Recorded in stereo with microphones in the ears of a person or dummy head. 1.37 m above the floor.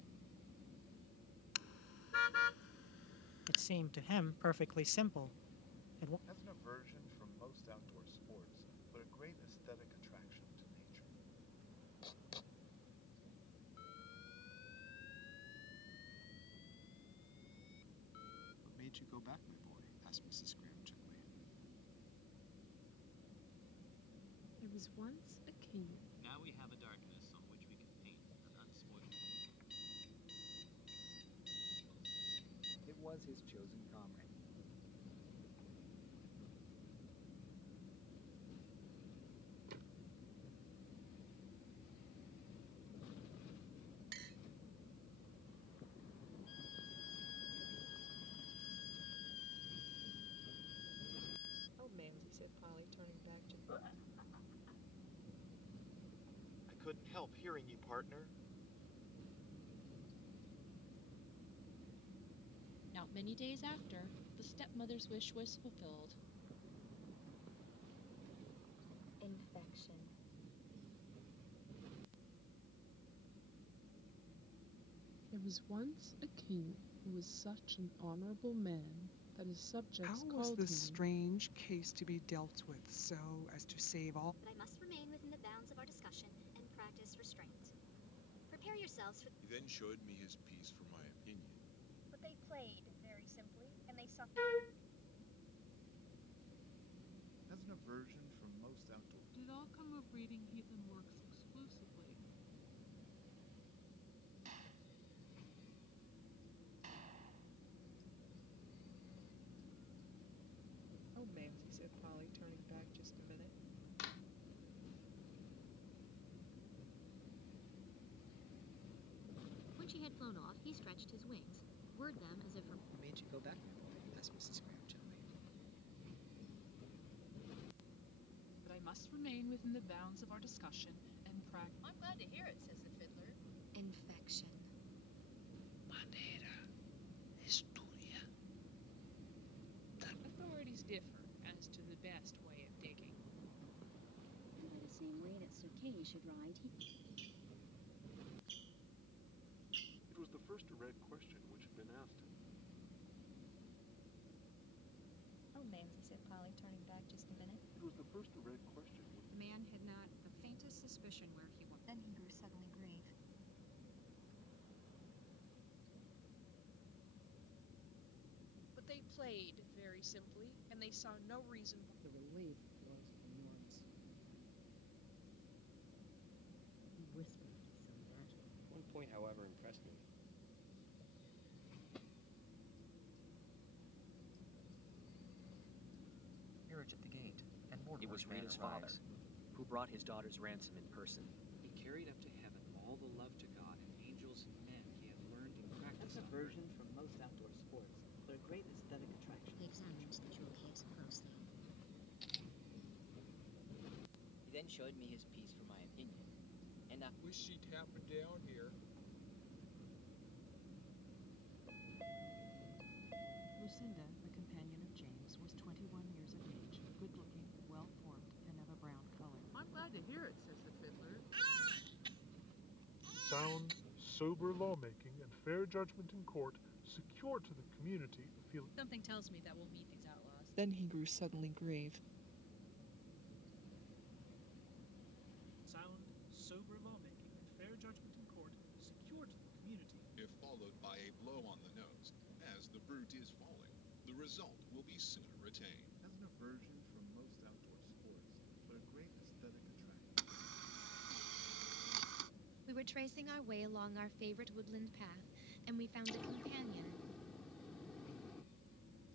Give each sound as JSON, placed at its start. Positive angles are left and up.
{"t": 1.6, "sound": "a car horn", "side_deg": 75}
{"t": 3.5, "sound": "a man speaking", "side_deg": 80}
{"t": 6.3, "sound": "a man speaking", "side_deg": 15}
{"t": 12.0, "sound": "writing", "side_deg": 20}
{"t": 13.8, "sound": "an alarm", "side_deg": 60}
{"t": 18.6, "sound": "a man speaking", "side_deg": 85}
{"t": 24.6, "sound": "a woman speaking", "side_deg": 55}
{"t": 26.2, "sound": "a man speaking", "side_deg": 90}
{"t": 29.1, "sound": "an alarm clock", "side_deg": -5}
{"t": 32.9, "sound": "a man speaking", "side_deg": 10}
{"t": 39.7, "sound": "a door slam", "side_deg": -55}
{"t": 44.1, "sound": "a clink", "side_deg": -55}
{"t": 46.5, "sound": "a violin", "side_deg": 85}
{"t": 51.8, "sound": "a woman speaking", "side_deg": -35}
{"t": 53.7, "sound": "laughter", "side_deg": 60}
{"t": 56.7, "sound": "a man speaking", "side_deg": 0}
{"t": 62.9, "sound": "a woman speaking", "side_deg": 40}
{"t": 69.2, "sound": "a woman speaking", "side_deg": 30}
{"t": 75.3, "sound": "a woman speaking", "side_deg": -20}
{"t": 80.0, "sound": "a woman speaking", "side_deg": 45}
{"t": 84.4, "sound": "a woman speaking", "side_deg": 60}
{"t": 89.4, "sound": "a man speaking", "side_deg": 75}
{"t": 92.1, "sound": "a woman speaking", "side_deg": -15}
{"t": 94.4, "sound": "a flute", "side_deg": 15}
{"t": 97.5, "sound": "a man speaking", "side_deg": -60}
{"t": 99.3, "sound": "a woman speaking", "side_deg": 30}
{"t": 104.5, "sound": "a gunshot", "side_deg": -45}
{"t": 111.2, "sound": "a woman speaking", "side_deg": -45}
{"t": 114.0, "sound": "a clap", "side_deg": 65}
{"t": 119.8, "sound": "a woman speaking", "side_deg": 25}
{"t": 122.9, "sound": "a man speaking", "side_deg": -55}
{"t": 128.7, "sound": "a woman speaking", "side_deg": 85}
{"t": 131.8, "sound": "a woman speaking", "side_deg": 75}
{"t": 133.7, "sound": "a woman speaking", "side_deg": -80}
{"t": 135.9, "sound": "whispering", "side_deg": 50}
{"t": 140.2, "sound": "a woman speaking", "side_deg": -50}
{"t": 144.6, "sound": "a woman speaking", "side_deg": -55}
{"t": 146.8, "sound": "a squeak", "side_deg": -60}
{"t": 150.1, "sound": "a man speaking", "side_deg": -10}
{"t": 155.5, "sound": "a woman speaking", "side_deg": 25}
{"t": 157.8, "sound": "a man speaking", "side_deg": 5}
{"t": 159.3, "sound": "a woman speaking", "side_deg": -75}
{"t": 161.9, "sound": "a woman speaking", "side_deg": -15}
{"t": 168.8, "sound": "a woman speaking", "side_deg": 65}
{"t": 172.0, "sound": "a man speaking", "side_deg": -70}
{"t": 177.0, "sound": "a woman speaking", "side_deg": 25}
{"t": 178.7, "sound": "a man speaking", "side_deg": -40}
{"t": 181.9, "sound": "a whoosh", "side_deg": 5}
{"t": 186.7, "sound": "a man speaking", "side_deg": -20}
{"t": 188.0, "sound": "a man speaking", "side_deg": -15}
{"t": 191.6, "sound": "a man speaking", "side_deg": -50}
{"t": 196.0, "sound": "a man speaking", "side_deg": 45}
{"t": 199.6, "sound": "a woman speaking", "side_deg": 85}
{"t": 202.2, "sound": "a camera shutter", "side_deg": 0}
{"t": 204.5, "sound": "a man speaking", "side_deg": 35}
{"t": 207.2, "sound": "a woman speaking", "side_deg": 75}
{"t": 211.7, "sound": "a chime", "side_deg": -15}
{"t": 213.6, "sound": "a woman speaking", "side_deg": -5}
{"t": 219.5, "sound": "a woman speaking", "side_deg": 15}
{"t": 221.3, "sound": "a baby crying", "side_deg": -25}
{"t": 223.2, "sound": "a man speaking", "side_deg": 10}
{"t": 228.8, "sound": "a woman speaking", "side_deg": 45}
{"t": 230.6, "sound": "a woman speaking", "side_deg": -35}
{"t": 235.7, "sound": "a man speaking", "side_deg": -60}
{"t": 240.2, "sound": "a man speaking", "side_deg": 50}
{"t": 246.0, "sound": "a man speaking", "side_deg": -65}
{"t": 250.2, "sound": "a camera shutter", "side_deg": -70}
{"t": 252.7, "sound": "a woman speaking", "side_deg": -55}
{"t": 256.1, "sound": "an explosion", "side_deg": 0}